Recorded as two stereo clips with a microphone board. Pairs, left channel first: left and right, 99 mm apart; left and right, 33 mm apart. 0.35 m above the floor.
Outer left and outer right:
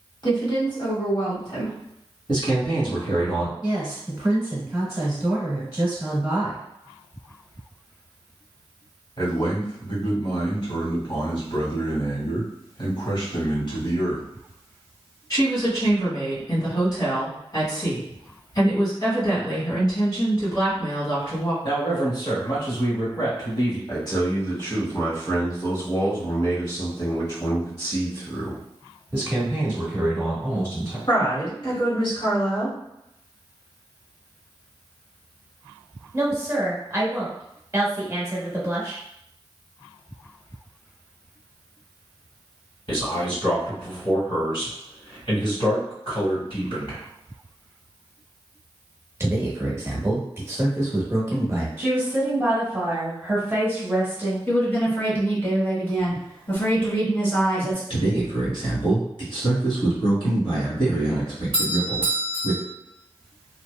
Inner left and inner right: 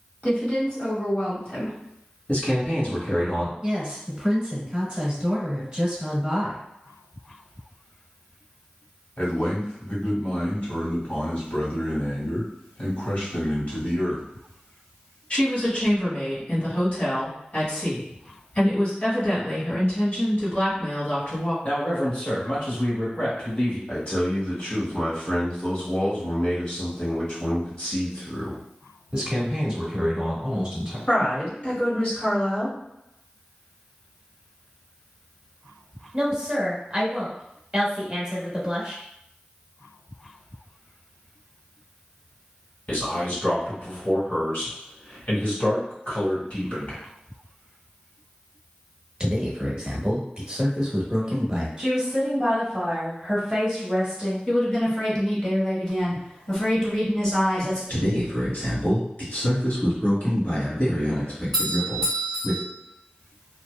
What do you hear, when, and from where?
0.2 s a woman speaking: 55° left (ahead or behind), 1.8 m
2.3 s a man speaking: 60° left (ahead or behind), 1.8 m
3.6 s a woman speaking: 20° right (ahead or behind), 1.1 m
9.2 s a man speaking: 55° left (ahead or behind), 1.8 m
15.3 s a woman speaking: 40° left (ahead or behind), 1.7 m
21.6 s a man speaking: 45° left (ahead or behind), 1.3 m
23.9 s a man speaking: 40° left (ahead or behind), 1.6 m
29.1 s a man speaking: 25° right (ahead or behind), 1.2 m
31.1 s a woman speaking: 50° left (ahead or behind), 1.9 m
36.1 s a woman speaking: 25° right (ahead or behind), 1.0 m
42.9 s a man speaking: 60° left (ahead or behind), 2.0 m
49.2 s a man speaking: 30° right (ahead or behind), 0.9 m
51.8 s a woman speaking: 20° right (ahead or behind), 1.3 m
54.5 s a woman speaking: 20° left (ahead or behind), 1.4 m
57.9 s a man speaking: 60° left (ahead or behind), 1.7 m
61.5 s a doorbell: 15° left (ahead or behind), 1.6 m